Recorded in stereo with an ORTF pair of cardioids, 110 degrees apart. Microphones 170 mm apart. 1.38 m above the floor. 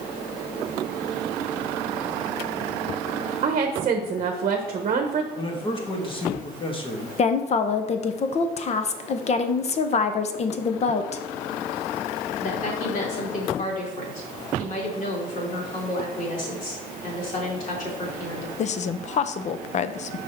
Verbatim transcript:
I had sense enough left to run for... When I first went to see the professor... Then followed the difficult task of getting the survivors into the boat. That Becky meant something far different. He might have known from her humble acquiescence and the sudden touch of her hand. This is impossible, cried the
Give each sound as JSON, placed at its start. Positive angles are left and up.
{"t": 3.4, "sound": "a woman speaking", "azimuth_deg": -40, "distance_m": 1.0}
{"t": 5.4, "sound": "a man speaking", "azimuth_deg": 30, "distance_m": 1.6}
{"t": 7.2, "sound": "a woman speaking", "azimuth_deg": 40, "distance_m": 0.8}
{"t": 12.4, "sound": "a woman speaking", "azimuth_deg": 50, "distance_m": 3.0}
{"t": 18.6, "sound": "a woman speaking", "azimuth_deg": 45, "distance_m": 0.6}